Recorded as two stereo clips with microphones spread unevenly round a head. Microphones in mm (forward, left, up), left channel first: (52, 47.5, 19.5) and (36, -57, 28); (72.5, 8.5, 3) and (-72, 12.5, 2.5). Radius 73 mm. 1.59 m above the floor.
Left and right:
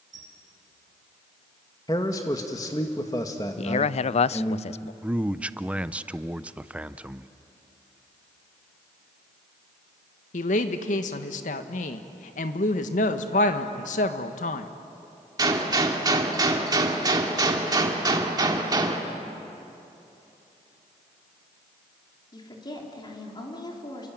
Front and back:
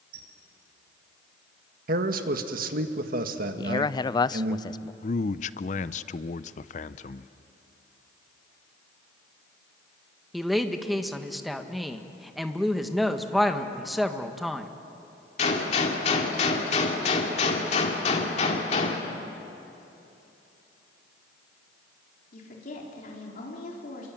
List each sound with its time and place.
0.1 s a squeak: 165° right, 6.5 m
1.9 s a man speaking: 150° left, 1.7 m
3.6 s a man speaking: 60° left, 0.5 m
5.0 s a man speaking: 25° right, 0.7 m
10.3 s a woman speaking: 90° left, 1.6 m
15.4 s a gunshot: 50° right, 2.5 m
22.3 s a woman speaking: 35° left, 4.5 m